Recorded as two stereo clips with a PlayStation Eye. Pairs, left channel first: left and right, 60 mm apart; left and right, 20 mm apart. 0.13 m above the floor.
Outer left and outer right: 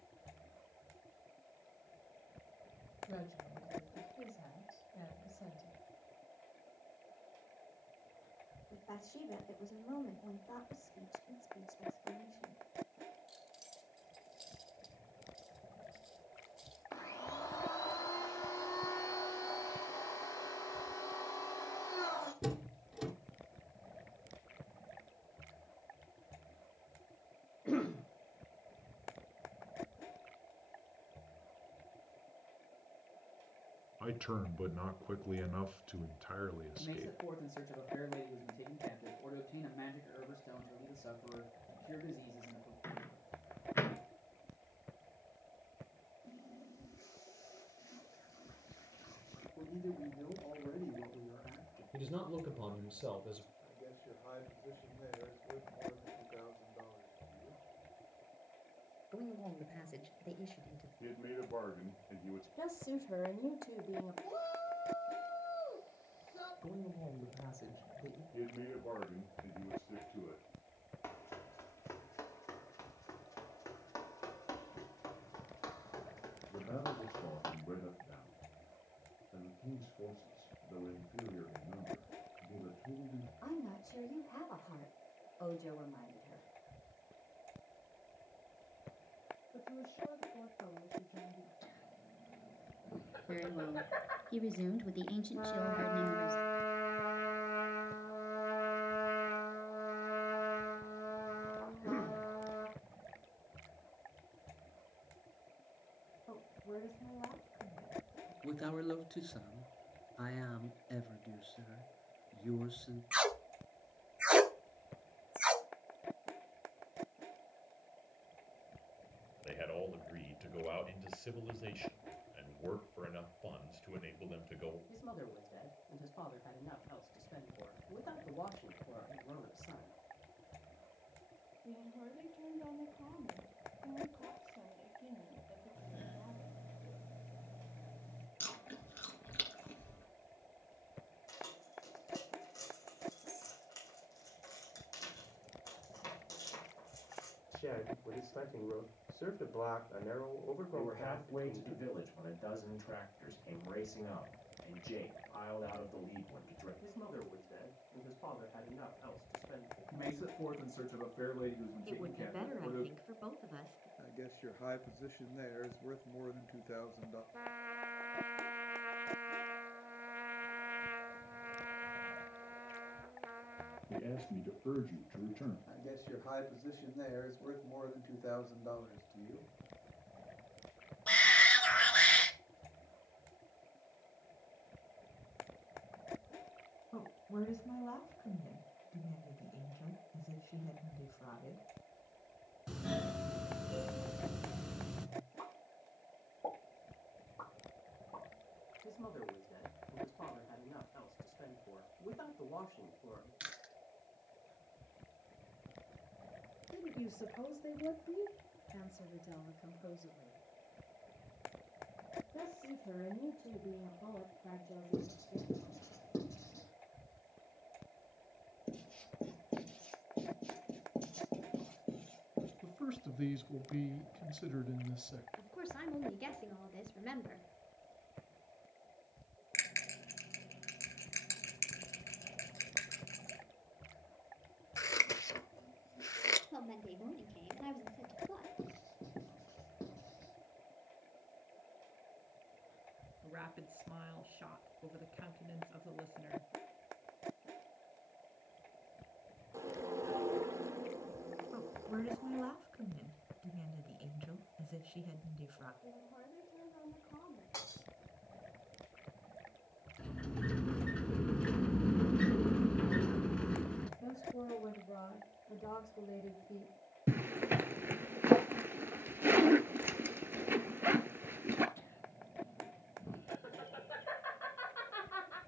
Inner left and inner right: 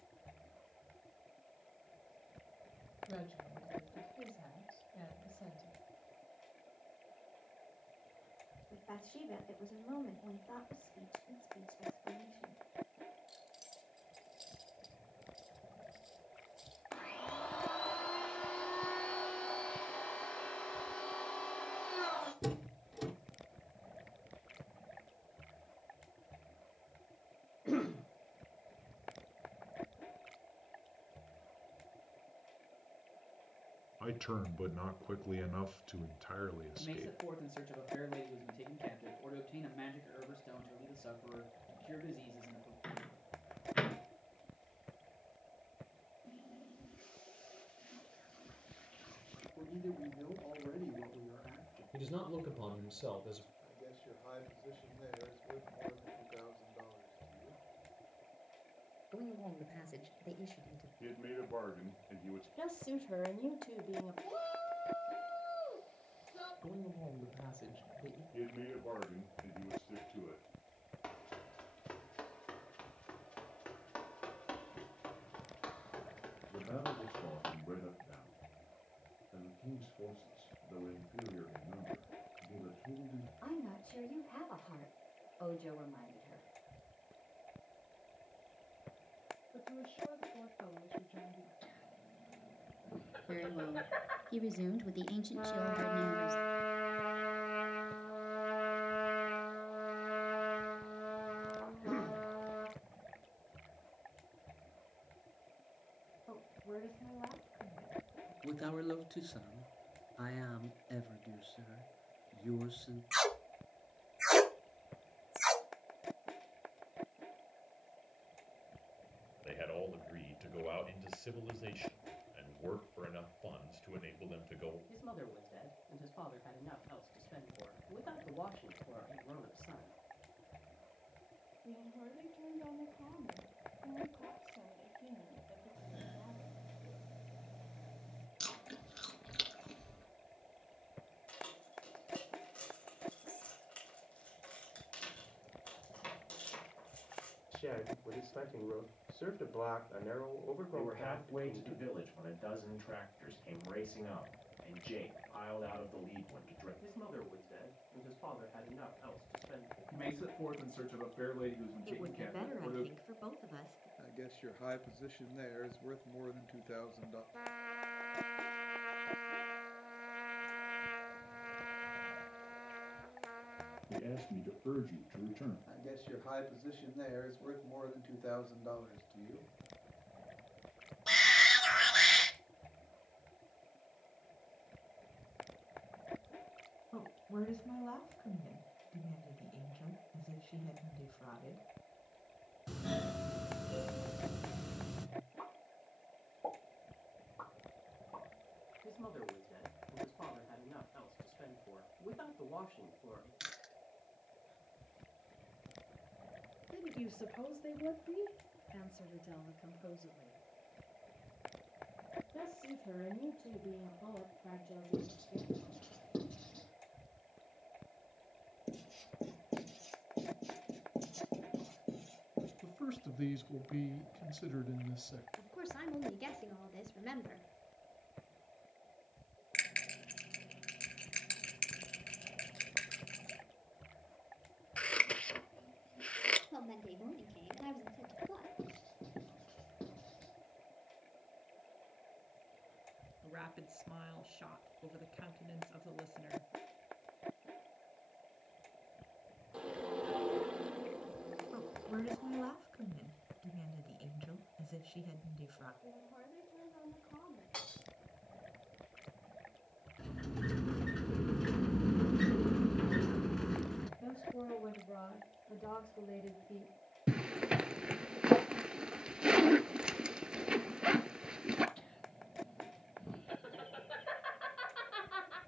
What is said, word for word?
Gradually lift his hat and the center. With Bathsheba, it was a moment when thought was speech and speech explanation. I turn, but not quickly enough to entirely escape. May set forth in search of a fair lady who has been taken captive, or to obtain a magic herb or stone to relieve the sufferer, cure diseases, and afflict the weak. Or either we know already what we are after. He does not look upon himself as a... I guess your high position there is worth more than two thousand dollars to you. Going along the passage, they issued into... He had made a bargain, and he would... Just suit her, and you two being a... Going along the passage, they... He had made a bargain, and he would stick to it. The battle was fought in Bredeth Down, and the king's forces, though inferior in number, gave a truly... I'm not sure you have a heart, Ojo reminded her. But to assure the poor fellows returned to... Very well. He resumed with the ancient chill hardening of his... Oh, where does my laugh come in? With our love to Sam, I am ever, dear sir, yours sin... They had all agreed to go out into civilization and work for enough funds to enable them to go... His mother was dead, and his father had enough else to spend for, without the washing for a grown-up son. We had hardly turned on the common when we caught sight again of the green rabbit. Shed, with its slanting roof, served a block a narrow, overgrown... They were halfway to the village when a dozen tractors came racing up, and Jake piled out of the lead one to drink. His mother was dead, and his father had enough else to spend for. May set forth in search of a fair lady who's been taken captive. It would be better, I think, for both of us. I guess your high position there is worth more than two thousand dollars. He asked me to urge you to return. I guess your high position there is worth more than two thousand dollars to you. Oh, where does my laugh come in? Demanded the ancient, as if she had been defrauded. His mother was dead, and his father had enough else to spend for, without the washing for... Didn't you suppose they would be? Answered Adela composedly. Just suit her, and you two being a poet, cried Josie. The first of these will be considered in this section. Of course, I'm only guessing all this, remember. Well, Monday morning came, and I wasn't set to fly. A rapid smile shot over the countenance of the listener. Oh, where does my laugh come in? Demanded the angel, as if she had been defrauded. We had hardly turned on the common. No squirrel went abroad, a dog's belated feet.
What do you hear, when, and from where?
3.1 s a woman speaking: 65° left (ahead or behind), 5.5 m
8.7 s a woman speaking: 75° left (ahead or behind), 6.5 m
13.3 s keys jangling: 10° right (ahead or behind), 2.5 m
16.9 s a blender: 85° left, 8 m
22.4 s a door slam: 10° right (ahead or behind), 2.5 m
27.6 s a cough: 25° left (ahead or behind), 2 m
34.0 s a man speaking: 20° right (ahead or behind), 1.2 m
36.8 s a man speaking: 65° left (ahead or behind), 3 m
42.8 s a microwave: 45° left (ahead or behind), 1.2 m
46.2 s a running tap: 85° left, 8 m
49.6 s a man speaking: 60° left (ahead or behind), 5.5 m
51.9 s a man speaking: 20° right (ahead or behind), 3 m
53.6 s a man speaking: 50° left (ahead or behind), 3.5 m
59.1 s a man speaking: 10° left (ahead or behind), 2.5 m
61.0 s a man speaking: 75° left (ahead or behind), 4.5 m
62.6 s a woman speaking: 65° left (ahead or behind), 4 m
64.2 s a shout: 70° left (ahead or behind), 5 m
66.6 s a man speaking: 70° left (ahead or behind), 5 m
68.3 s a man speaking: 65° left (ahead or behind), 4.5 m
71.0 s running footsteps: 45° left (ahead or behind), 3 m; by 77.5 s 85° left, 7.5 m
76.5 s a man speaking: 75° left (ahead or behind), 5.5 m
83.4 s a woman speaking: 80° left, 7 m
89.5 s a woman speaking: 80° left, 9 m
91.6 s laughter: 75° left (ahead or behind), 6 m
93.3 s a woman speaking: 20° left (ahead or behind), 1.8 m
95.3 s a trumpet: 65° left (ahead or behind), 4 m
101.7 s a cough: 40° left (ahead or behind), 1.7 m
106.3 s a woman speaking: 75° left (ahead or behind), 7.5 m
108.4 s a man speaking: 5° left (ahead or behind), 1.7 m
113.1 s tape being pulled: 20° right (ahead or behind), 0.9 m
119.5 s a man speaking: 5° right (ahead or behind), 3 m
124.9 s a woman speaking: 75° left (ahead or behind), 6.5 m
131.7 s a woman speaking: 10° right (ahead or behind), 2.5 m
135.8 s a doorbell: 35° left (ahead or behind), 3 m
138.4 s chewing: 35° left (ahead or behind), 2.5 m
141.3 s keys jangling: 80° left, 4.5 m
147.5 s a man speaking: 65° left (ahead or behind), 5 m
150.7 s a man speaking: 80° left, 8.5 m
156.8 s a woman speaking: 75° left (ahead or behind), 7.5 m
159.9 s a man speaking: 75° left (ahead or behind), 8 m
161.9 s a woman speaking: 15° right (ahead or behind), 1.5 m
164.0 s a man speaking: 50° left (ahead or behind), 1.7 m
167.3 s a trumpet: 30° right (ahead or behind), 0.9 m
173.9 s a man speaking: 20° left (ahead or behind), 2.5 m
175.7 s a man speaking: 65° left (ahead or behind), 6 m
181.1 s a shout: 20° left (ahead or behind), 1.5 m
186.9 s a woman speaking: 55° left (ahead or behind), 6 m
192.7 s a doorbell: 10° right (ahead or behind), 1.9 m
195.4 s a pop: 75° left (ahead or behind), 8.5 m
198.8 s a woman speaking: 75° left (ahead or behind), 7.5 m
203.4 s chewing: 20° right (ahead or behind), 2.5 m
206.7 s a woman speaking: 60° left (ahead or behind), 2.5 m
212.3 s a woman speaking: 65° left (ahead or behind), 3 m
214.9 s writing: 65° left (ahead or behind), 4.5 m
218.7 s writing: 20° left (ahead or behind), 2.5 m
222.6 s a man speaking: 10° right (ahead or behind), 2 m
225.4 s a woman speaking: 15° left (ahead or behind), 2.5 m
229.5 s a bell: 55° left (ahead or behind), 2 m
234.8 s scissors: 65° left (ahead or behind), 0.5 m
236.5 s a woman speaking: 10° left (ahead or behind), 3 m
238.6 s writing: 65° left (ahead or behind), 4.5 m
243.2 s a woman speaking: 30° right (ahead or behind), 1.8 m
249.5 s a whoosh: 55° right (ahead or behind), 0.6 m
251.5 s a woman speaking: 15° right (ahead or behind), 1.7 m
255.8 s a woman speaking: 65° left (ahead or behind), 6 m
257.5 s breaking glass: 65° left (ahead or behind), 7 m
260.0 s a sliding door: 15° left (ahead or behind), 0.8 m
264.0 s a woman speaking: 80° left, 8 m
267.1 s a zipper: 40° right (ahead or behind), 0.7 m
271.8 s laughter: 45° left (ahead or behind), 5 m